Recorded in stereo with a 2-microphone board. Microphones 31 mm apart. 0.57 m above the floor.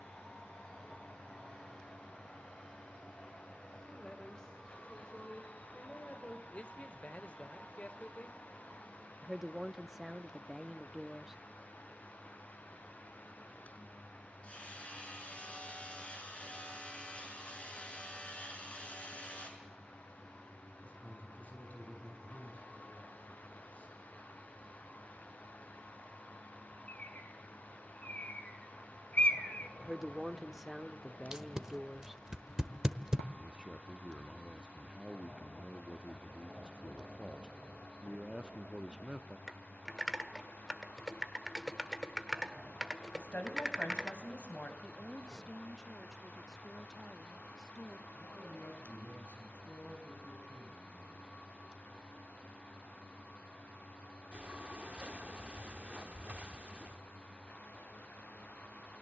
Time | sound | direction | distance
3.8 | a woman speaking | 10° left (ahead or behind) | 3 m
6.5 | a man speaking | 50° left (ahead or behind) | 1.6 m
9.2 | a woman speaking | 10° right (ahead or behind) | 0.7 m
14.4 | hammering | 45° left (ahead or behind) | 4.5 m
20.8 | a man speaking | 55° left (ahead or behind) | 7.5 m
26.9 | a bird | 60° left (ahead or behind) | 2.5 m
29.8 | a woman speaking | 5° right (ahead or behind) | 1.0 m
31.3 | tape being pulled | 20° right (ahead or behind) | 1.2 m
33.3 | a man speaking | 25° right (ahead or behind) | 0.9 m
39.5 | typing on a keyboard | 5° left (ahead or behind) | 1.3 m
43.1 | a woman speaking | 60° left (ahead or behind) | 4 m
44.8 | a woman speaking | 20° left (ahead or behind) | 0.8 m
48.1 | a man speaking | 75° left (ahead or behind) | 6 m
54.3 | breathing | 45° right (ahead or behind) | 1.8 m